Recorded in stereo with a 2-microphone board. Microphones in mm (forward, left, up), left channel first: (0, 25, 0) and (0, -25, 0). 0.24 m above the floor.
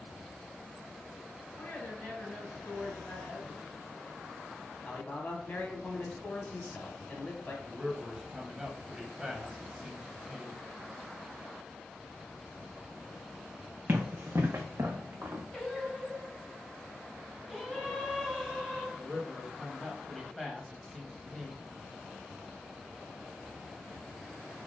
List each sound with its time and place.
1.6 s a woman speaking: 35° left (ahead or behind), 1.6 m; by 4.1 s 40° left (ahead or behind), 2.0 m
4.8 s a man speaking: 40° left (ahead or behind), 1.3 m
7.7 s a man speaking: 10° right (ahead or behind), 1.0 m
13.9 s running footsteps: 45° right (ahead or behind), 1.3 m; by 15.4 s 65° right (ahead or behind), 1.7 m
15.5 s singing: centre (ahead or behind), 1.1 m
19.0 s a man speaking: centre (ahead or behind), 0.9 m